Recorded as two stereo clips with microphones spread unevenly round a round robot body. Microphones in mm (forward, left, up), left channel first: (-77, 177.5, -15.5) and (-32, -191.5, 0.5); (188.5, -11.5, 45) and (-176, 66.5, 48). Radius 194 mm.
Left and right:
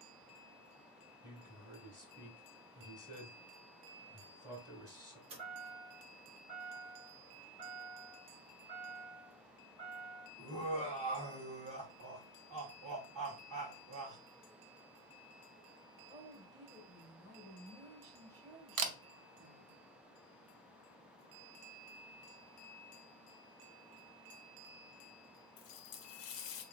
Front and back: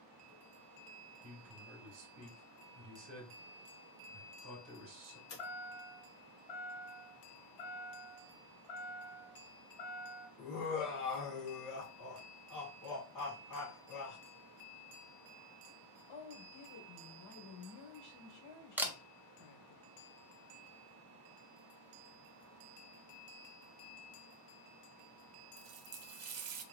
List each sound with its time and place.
1.2 s a man speaking: 160° right, 1.5 m
5.3 s a chime: 25° right, 2 m
10.4 s laughter: 30° right, 2 m
16.1 s a woman speaking: 5° right, 2 m
18.8 s a camera shutter: 110° right, 0.7 m
25.6 s a running tap: 135° left, 0.7 m